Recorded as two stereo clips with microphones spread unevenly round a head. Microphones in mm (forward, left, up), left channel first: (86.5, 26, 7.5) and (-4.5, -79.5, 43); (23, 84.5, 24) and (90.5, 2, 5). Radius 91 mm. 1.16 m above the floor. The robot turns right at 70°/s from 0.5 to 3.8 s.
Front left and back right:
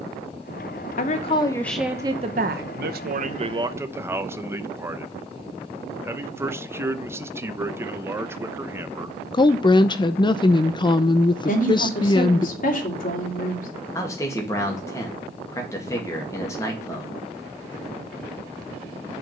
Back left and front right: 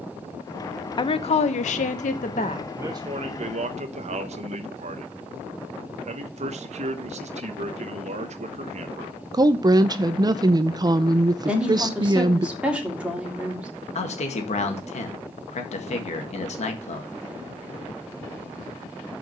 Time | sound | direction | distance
1.0 | a woman speaking | 80° left | 0.8 m
2.7 | a man speaking | 130° right | 0.9 m
9.3 | a woman speaking | 5° right | 0.5 m
11.5 | a woman speaking | 30° left | 3 m
13.9 | a man speaking | 120° left | 2.0 m